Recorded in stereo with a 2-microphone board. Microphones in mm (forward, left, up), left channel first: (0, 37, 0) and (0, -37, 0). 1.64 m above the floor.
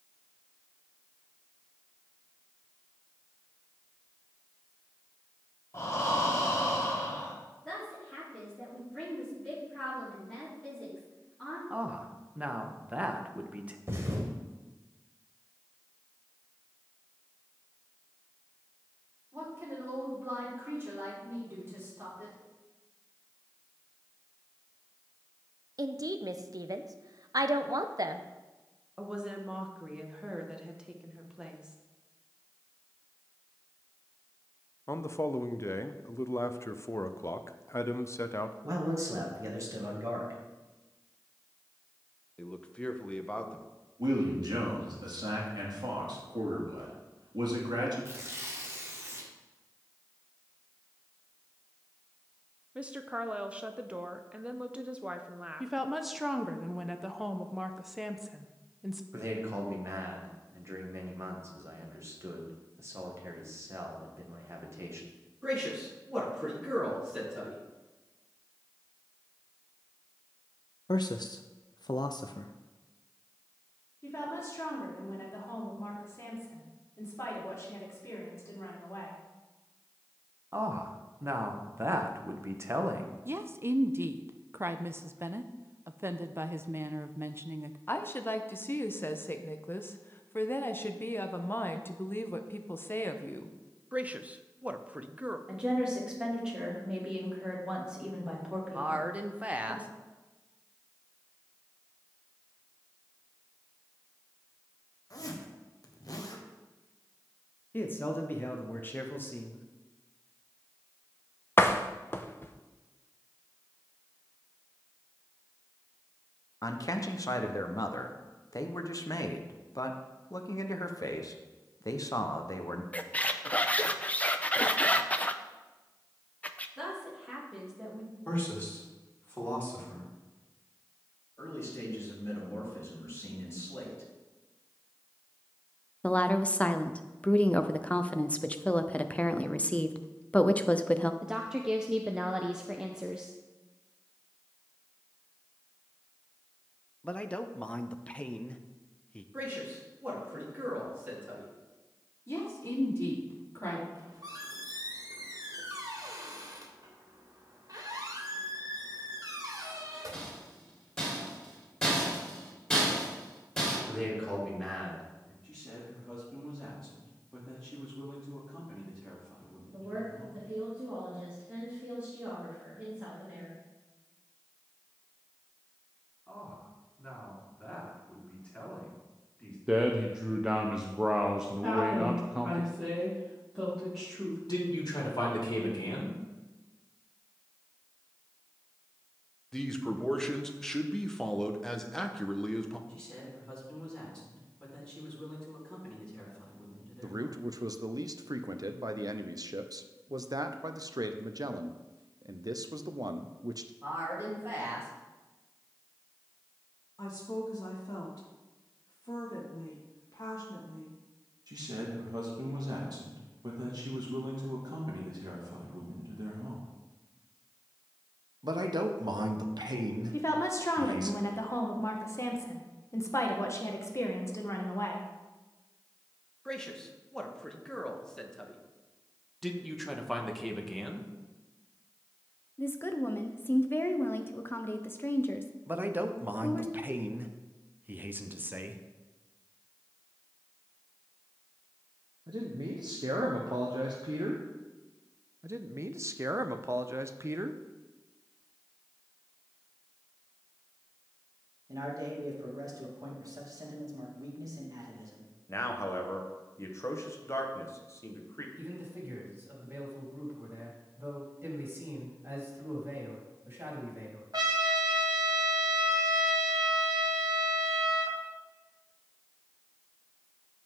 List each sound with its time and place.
5.7 s breathing: 45° left (ahead or behind), 2 m
7.7 s a woman speaking: 10° left (ahead or behind), 3.5 m
11.7 s a man speaking: 20° right (ahead or behind), 1.0 m
13.9 s a thud: 35° right (ahead or behind), 1.7 m
19.3 s a woman speaking: 35° right (ahead or behind), 4 m
25.8 s a woman speaking: 60° right (ahead or behind), 0.7 m
29.0 s a woman speaking: 10° right (ahead or behind), 1.4 m
34.9 s a man speaking: 40° left (ahead or behind), 0.5 m
38.6 s a man speaking: 50° right (ahead or behind), 2 m
42.4 s a man speaking: 15° left (ahead or behind), 0.8 m
44.0 s a man speaking: 80° right, 2.5 m
48.0 s tearing paper: 40° right (ahead or behind), 1.6 m
52.8 s a woman speaking: 15° right (ahead or behind), 0.5 m
55.6 s a woman speaking: 5° right (ahead or behind), 0.7 m
59.1 s a man speaking: 40° right (ahead or behind), 1.8 m
65.4 s a man speaking: 15° right (ahead or behind), 4 m
70.9 s a man speaking: 80° left, 0.5 m
74.0 s a woman speaking: 40° left (ahead or behind), 3.5 m
80.5 s a man speaking: 40° right (ahead or behind), 1.0 m
83.2 s a woman speaking: 35° right (ahead or behind), 0.6 m
87.9 s a woman speaking: 30° left (ahead or behind), 0.7 m
93.9 s a man speaking: 20° right (ahead or behind), 0.6 m
95.5 s a woman speaking: 15° right (ahead or behind), 2.5 m
98.7 s a woman speaking: 20° right (ahead or behind), 0.9 m
105.1 s a zipper: 60° left (ahead or behind), 1.3 m
107.7 s a man speaking: 30° left (ahead or behind), 0.9 m
111.6 s a door slam: 30° left (ahead or behind), 0.7 m
116.6 s a man speaking: 55° left (ahead or behind), 0.9 m
122.9 s a squeak: 20° left (ahead or behind), 0.5 m
126.8 s a woman speaking: 10° right (ahead or behind), 3 m
128.2 s a man speaking: 25° left (ahead or behind), 4.5 m
131.4 s a man speaking: 40° left (ahead or behind), 5 m
136.0 s a woman speaking: 20° left (ahead or behind), 0.6 m
141.2 s a woman speaking: 10° right (ahead or behind), 0.6 m
147.0 s a man speaking: 15° left (ahead or behind), 0.6 m
149.3 s a man speaking: 30° right (ahead or behind), 3.5 m
152.3 s a woman speaking: 40° left (ahead or behind), 3.5 m
153.9 s a squeak: 60° right (ahead or behind), 3 m
160.1 s a rattle: 5° left (ahead or behind), 4.5 m
163.9 s a man speaking: centre (ahead or behind), 5.5 m
165.4 s a man speaking: 10° left (ahead or behind), 2.5 m
169.7 s a woman speaking: 25° right (ahead or behind), 3 m
176.3 s a man speaking: 15° left (ahead or behind), 4 m
179.7 s a man speaking: 10° right (ahead or behind), 0.7 m
181.6 s a woman speaking: 5° right (ahead or behind), 2.5 m
184.5 s a man speaking: 70° left (ahead or behind), 2.5 m
189.5 s a man speaking: 5° left (ahead or behind), 1.0 m
192.9 s a man speaking: 15° left (ahead or behind), 4.5 m
197.0 s a man speaking: 60° right (ahead or behind), 0.7 m
203.8 s a woman speaking: 35° right (ahead or behind), 3.5 m
207.0 s a woman speaking: 55° left (ahead or behind), 1.8 m
211.5 s a man speaking: 70° right (ahead or behind), 1.7 m
218.4 s a man speaking: 80° right, 1.1 m
220.1 s a woman speaking: 40° left (ahead or behind), 1.1 m
226.4 s a man speaking: 10° left (ahead or behind), 1.3 m
229.4 s a man speaking: centre (ahead or behind), 1.2 m
232.6 s a woman speaking: 35° left (ahead or behind), 0.7 m
235.7 s a man speaking: 25° right (ahead or behind), 0.8 m
242.3 s a man speaking: 85° right, 1.1 m
245.4 s a man speaking: 40° right (ahead or behind), 0.6 m
251.7 s a man speaking: 55° right (ahead or behind), 2.5 m
255.5 s a man speaking: 40° left (ahead or behind), 1.3 m
258.6 s a man speaking: 30° right (ahead or behind), 3.5 m
264.3 s a trumpet: 70° right (ahead or behind), 1.6 m